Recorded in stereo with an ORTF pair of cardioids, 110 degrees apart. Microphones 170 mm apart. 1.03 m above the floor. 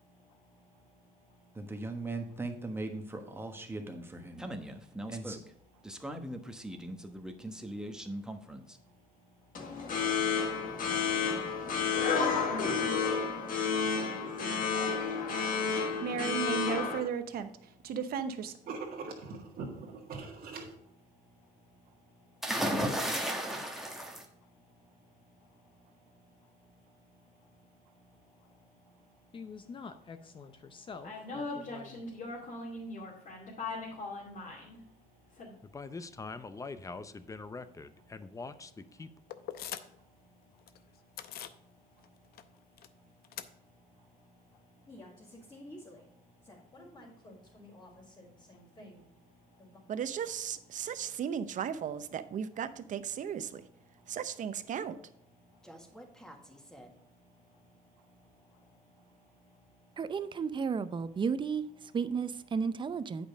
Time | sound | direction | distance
1.6 | a man speaking | 15° right | 1.4 m
4.4 | a man speaking | 5° right | 1.1 m
9.6 | an alarm | 55° left | 1.8 m
16.0 | a woman speaking | 65° right | 0.9 m
18.7 | writing | 65° right | 1.7 m
22.4 | a splash | straight ahead | 1.4 m
29.3 | a woman speaking | 30° left | 0.6 m
31.0 | a woman speaking | 45° left | 2.5 m
35.6 | a man speaking | 20° left | 0.6 m
39.3 | keys jangling | 65° left | 0.6 m
44.9 | a woman speaking | 25° left | 2 m
46.7 | a woman speaking | 25° left | 3.5 m
49.9 | a woman speaking | 50° right | 0.7 m
55.6 | a woman speaking | 5° left | 1.8 m
60.0 | a woman speaking | 30° right | 0.5 m